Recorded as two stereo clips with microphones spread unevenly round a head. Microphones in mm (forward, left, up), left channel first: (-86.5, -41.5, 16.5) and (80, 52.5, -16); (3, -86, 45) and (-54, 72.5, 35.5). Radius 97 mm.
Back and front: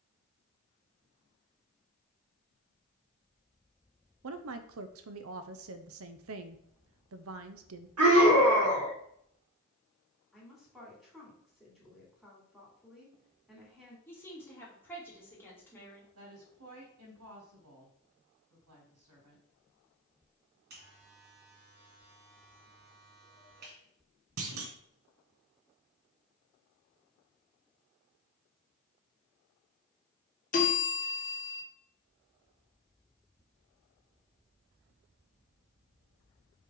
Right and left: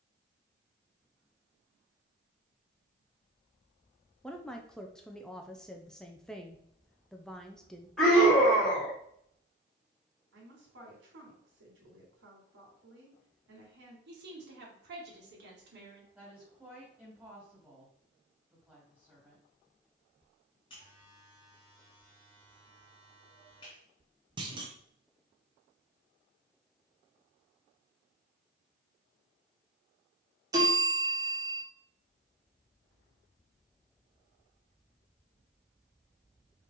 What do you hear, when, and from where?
4.2 s a woman speaking: 15° left, 0.6 m
8.0 s a scream: 20° left, 3 m
10.3 s a woman speaking: 120° left, 3 m
14.1 s a woman speaking: 130° left, 2.5 m
16.1 s a woman speaking: 30° left, 3.5 m
20.7 s a buzzer: 10° right, 2.5 m
24.4 s a clunk: 45° left, 0.9 m
30.5 s a bell: straight behind, 1.6 m